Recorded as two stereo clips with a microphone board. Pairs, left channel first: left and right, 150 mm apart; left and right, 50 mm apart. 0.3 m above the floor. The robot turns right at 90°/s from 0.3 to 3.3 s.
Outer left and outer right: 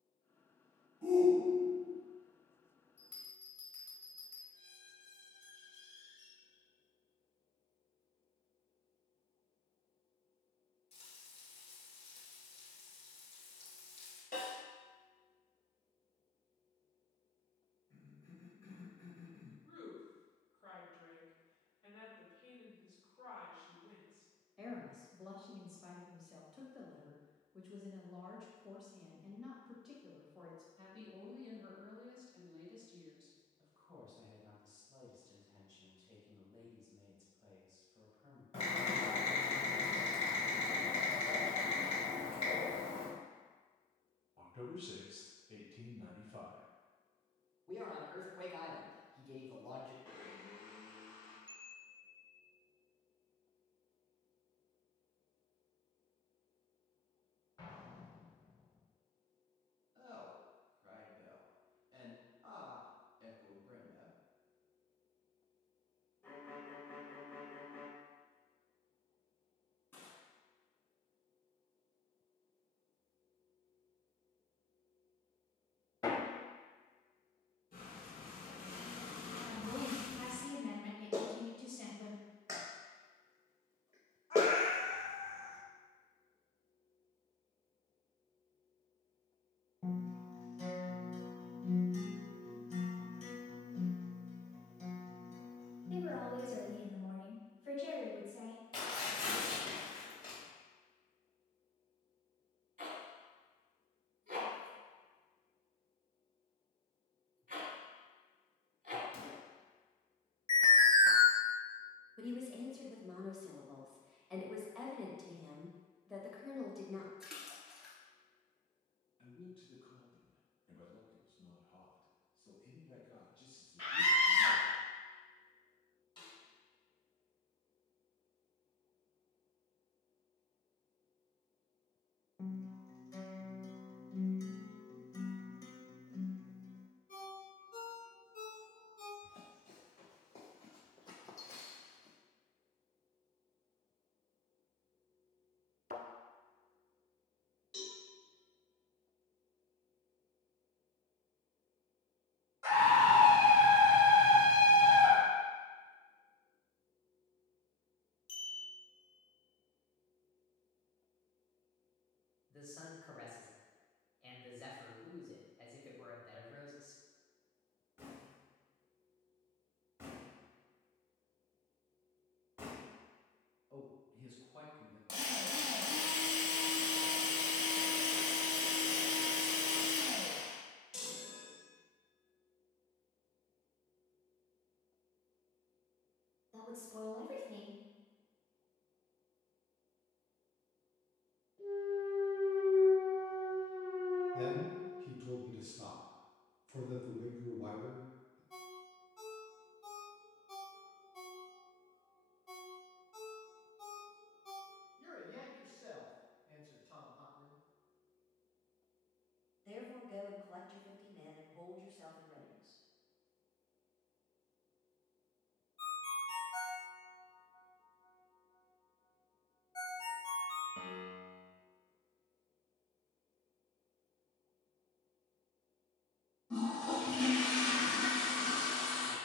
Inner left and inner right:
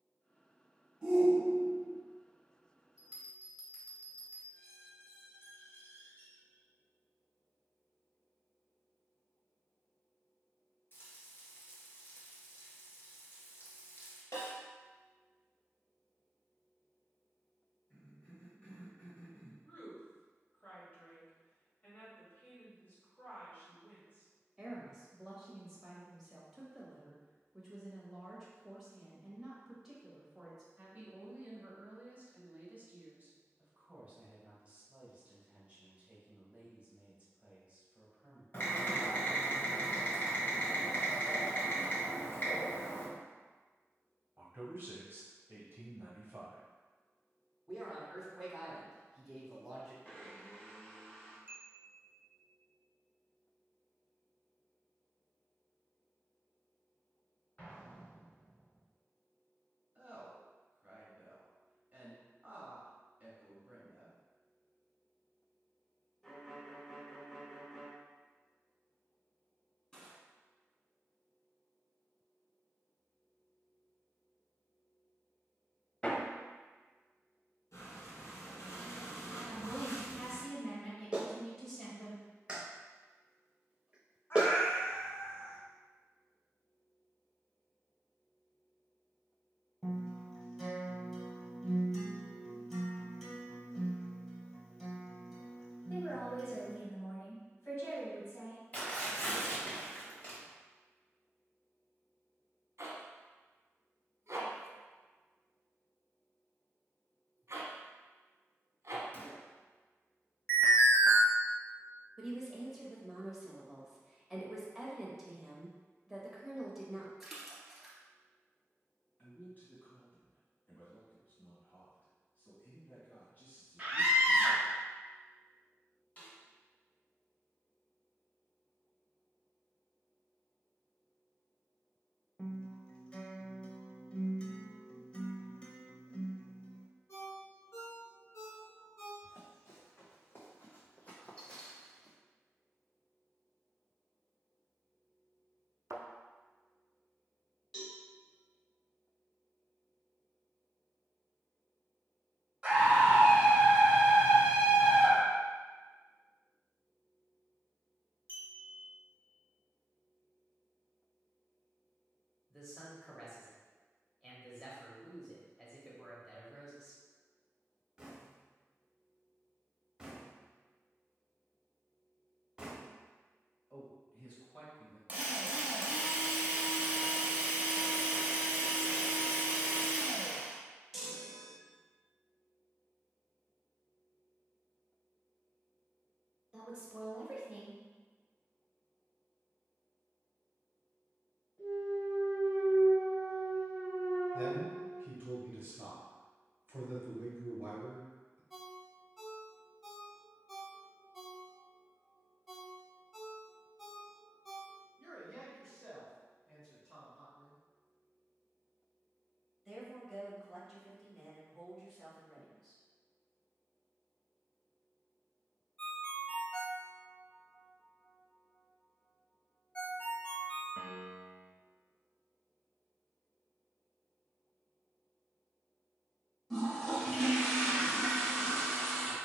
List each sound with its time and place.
1.0 s a shout: 25° right, 1.3 m; by 2.0 s 65° left, 1.3 m
3.0 s a bell: 15° right (ahead or behind), 1.4 m; by 4.4 s centre (ahead or behind), 1.4 m
4.5 s a squeak: 45° left (ahead or behind), 1.4 m
10.9 s frying: 45° left (ahead or behind), 1.2 m
14.3 s a snare drum: 75° left (ahead or behind), 1.9 m
17.9 s a cough: 25° left (ahead or behind), 1.2 m
19.6 s a woman speaking: 35° left (ahead or behind), 1.7 m
24.6 s a woman speaking: 5° right (ahead or behind), 0.9 m
30.8 s a woman speaking: 35° right (ahead or behind), 1.0 m
33.6 s a woman speaking: 25° right (ahead or behind), 1.4 m
38.5 s typing on a keyboard: 45° left (ahead or behind), 1.3 m
44.4 s a man speaking: 45° right (ahead or behind), 1.4 m
47.7 s a man speaking: centre (ahead or behind), 1.8 m
50.0 s a blender: 25° left (ahead or behind), 1.3 m
51.5 s a chime: 35° right (ahead or behind), 0.5 m
57.6 s an explosion: 25° left (ahead or behind), 1.5 m
60.0 s a woman speaking: 30° right (ahead or behind), 1.4 m
66.2 s a violin: 10° left (ahead or behind), 0.7 m
69.9 s crushing: 15° left (ahead or behind), 1.1 m
76.0 s hammering: 25° left (ahead or behind), 0.5 m
77.7 s breathing: 80° left, 1.1 m
79.4 s a woman speaking: 5° left (ahead or behind), 1.2 m
81.1 s a clap: 20° right (ahead or behind), 0.7 m
84.3 s a cat meowing: 45° left (ahead or behind), 0.9 m
89.8 s a guitar: 5° left (ahead or behind), 1.8 m
95.9 s a woman speaking: 55° left (ahead or behind), 2.0 m
98.7 s tearing paper: 30° left (ahead or behind), 1.3 m
102.8 s a zipper: 70° right (ahead or behind), 1.0 m
109.1 s a gunshot: 40° left (ahead or behind), 0.5 m
110.5 s an alarm: 35° left (ahead or behind), 1.2 m
112.2 s a woman speaking: centre (ahead or behind), 0.9 m
117.2 s a splash: 5° right (ahead or behind), 1.0 m
119.2 s a man speaking: 35° left (ahead or behind), 1.9 m
123.8 s a scream: 20° right (ahead or behind), 1.0 m
126.2 s a snare drum: 30° left (ahead or behind), 1.6 m
132.4 s a guitar: 25° left (ahead or behind), 0.6 m
137.1 s a ringtone: 65° left (ahead or behind), 1.9 m
139.2 s running footsteps: 65° left (ahead or behind), 1.7 m; by 142.2 s 10° right (ahead or behind), 0.9 m
145.9 s a thud: 85° right, 0.7 m
147.7 s a cowbell: 5° left (ahead or behind), 1.4 m
152.6 s a scream: 20° right (ahead or behind), 1.4 m
158.3 s a clink: 45° left (ahead or behind), 1.3 m
162.5 s a man speaking: 5° left (ahead or behind), 0.9 m
168.0 s knocking: 15° right (ahead or behind), 0.7 m
173.7 s a man speaking: 35° left (ahead or behind), 1.5 m
175.1 s a drill: 25° right (ahead or behind), 0.9 m
180.9 s a chime: 5° right (ahead or behind), 0.6 m
186.5 s a woman speaking: 20° right (ahead or behind), 1.0 m
191.6 s a clunk: 35° left (ahead or behind), 1.9 m
194.3 s a man speaking: 30° right (ahead or behind), 1.5 m
198.5 s a ringtone: centre (ahead or behind), 0.7 m
205.0 s a man speaking: 10° left (ahead or behind), 1.5 m
209.7 s a woman speaking: 5° left (ahead or behind), 1.7 m
215.8 s a ringtone: 30° left (ahead or behind), 0.6 m
220.8 s a piano: 50° right (ahead or behind), 0.7 m
226.5 s a toilet flushing: 5° left (ahead or behind), 1.1 m